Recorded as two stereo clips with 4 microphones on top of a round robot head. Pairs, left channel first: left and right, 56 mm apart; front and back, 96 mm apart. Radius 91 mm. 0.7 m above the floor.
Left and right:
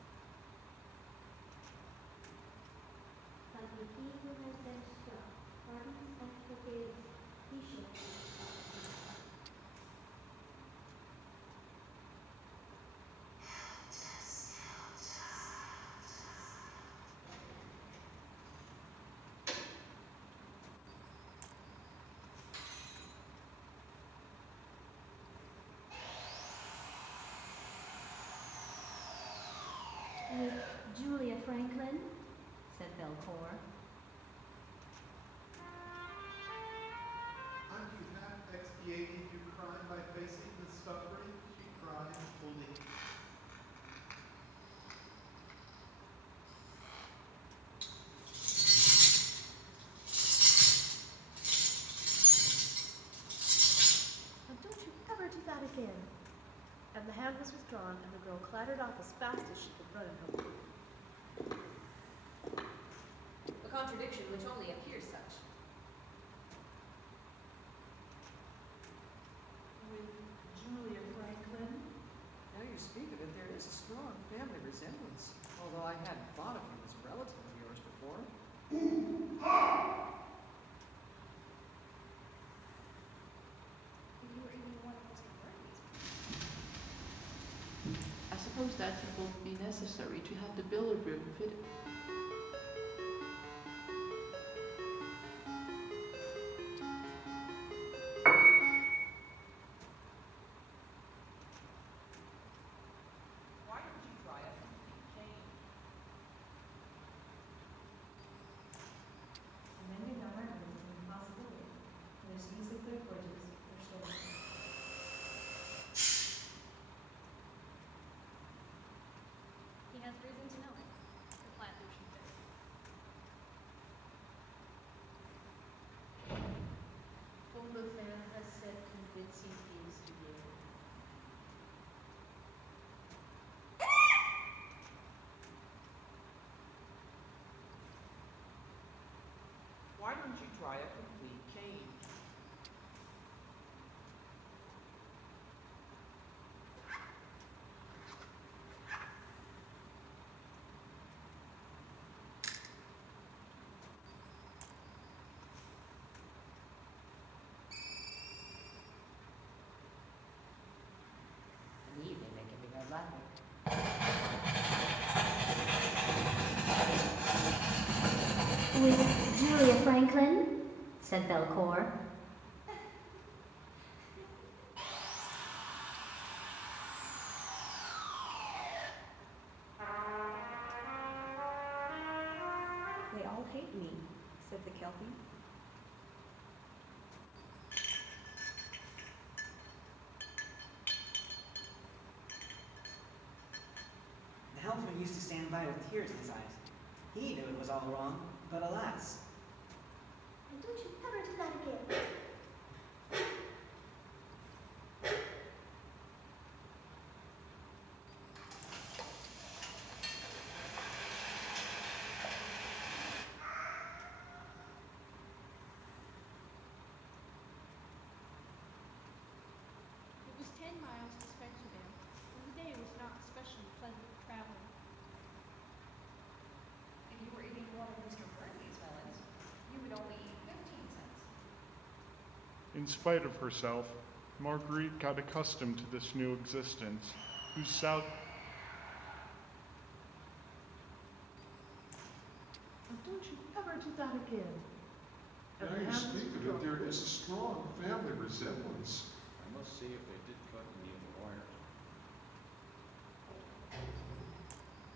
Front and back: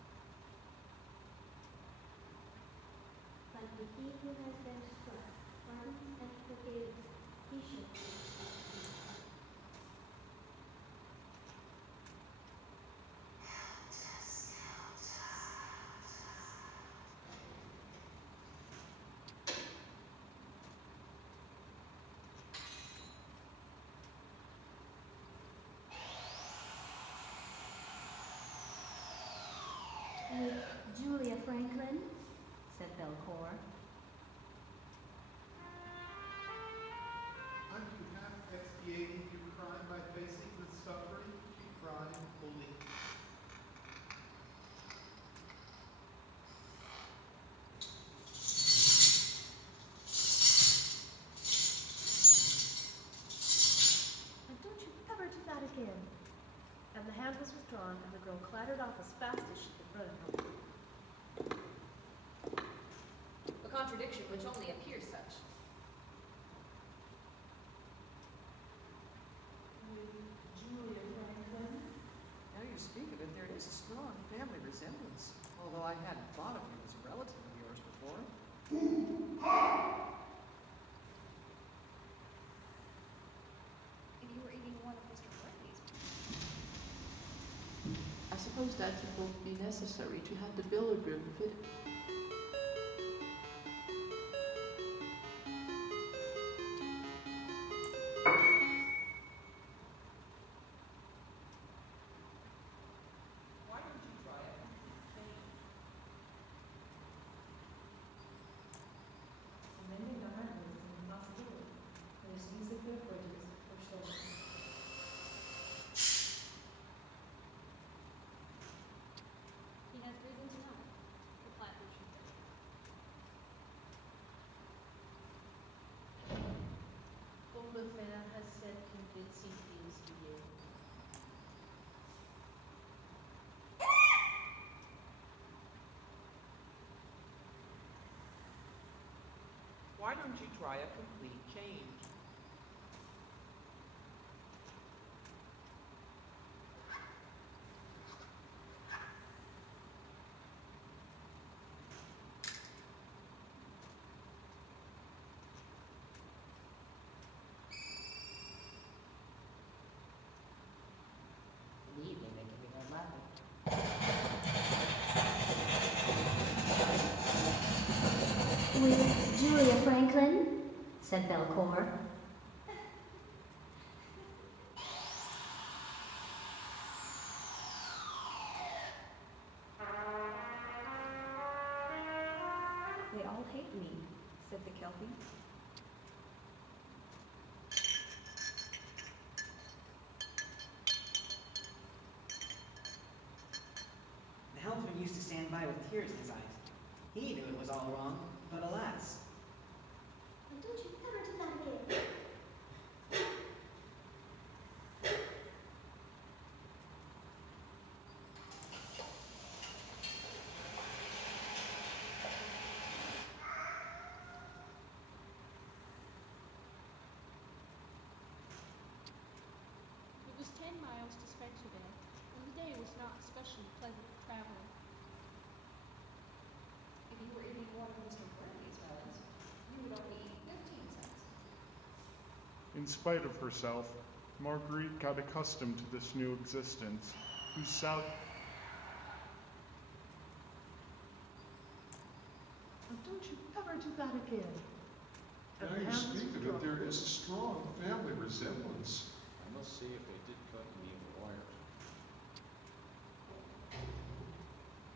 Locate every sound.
3.5 s a woman speaking: 95° right, 1.7 m
7.9 s boiling: 120° right, 1.8 m
13.4 s whispering: 165° right, 1.0 m
17.2 s keys jangling: 55° right, 3 m
22.5 s cutlery clinking: 85° right, 2.5 m
25.9 s sawing: 95° right, 1.9 m
30.3 s a woman speaking: 135° right, 0.9 m
35.6 s a trumpet: 85° right, 3 m
37.7 s a man speaking: 65° right, 1.9 m
42.8 s a squeak: 70° left, 0.6 m
47.8 s cutlery clinking: 25° right, 1.5 m
54.5 s a woman speaking: 60° right, 0.9 m
59.3 s tapping: 100° left, 0.8 m
63.6 s a woman speaking: 85° right, 1.7 m
69.8 s a woman speaking: 15° right, 3.5 m
72.5 s a man speaking: 60° left, 1.1 m
78.7 s a shout: 80° right, 3.5 m
84.2 s a woman speaking: 85° left, 1.5 m
85.9 s a thud: 30° right, 3.5 m
88.3 s a woman speaking: 150° right, 1.1 m
91.6 s a ringtone: 165° right, 0.5 m
98.2 s a piano: 20° right, 1.1 m
103.7 s a woman speaking: 35° right, 3 m
109.8 s a woman speaking: 55° right, 3.5 m
114.0 s a blender: 40° right, 1.2 m
115.9 s a hiss: 65° right, 2.5 m
119.9 s a woman speaking: 15° left, 1.3 m
126.2 s a whoosh: 40° left, 1.7 m
127.5 s a woman speaking: 110° right, 2 m
133.8 s a baby crying: 15° left, 1.6 m
140.0 s a woman speaking: 115° left, 1.0 m
146.8 s a zipper: 15° right, 1.0 m
152.4 s chewing: 55° right, 0.6 m
157.7 s a ringtone: 100° right, 1.7 m
161.9 s a woman speaking: 25° right, 1.6 m
163.7 s writing: 25° right, 2.5 m
168.7 s a woman speaking: 50° right, 1.2 m
172.7 s a giggle: 65° right, 2.0 m
174.8 s sawing: 25° right, 1.3 m
179.8 s a trumpet: 95° right, 3.5 m
183.1 s a woman speaking: 60° right, 1.1 m
187.7 s a clink: 135° left, 0.6 m
194.5 s a man speaking: 70° right, 1.5 m
200.5 s a woman speaking: 30° right, 3.5 m
201.9 s a dog barking: 160° right, 1.1 m
208.3 s frying: straight ahead, 0.7 m
213.3 s a cat meowing: 55° right, 3 m
220.3 s a woman speaking: 160° left, 0.6 m
227.1 s a woman speaking: 25° right, 3.5 m
232.7 s a man speaking: 40° right, 0.5 m
237.0 s laughter: 110° right, 3.5 m
242.9 s a woman speaking: 70° right, 1.0 m
245.6 s a man speaking: 125° right, 2.0 m
249.4 s a man speaking: 140° right, 1.0 m
253.3 s a sliding door: 145° right, 1.5 m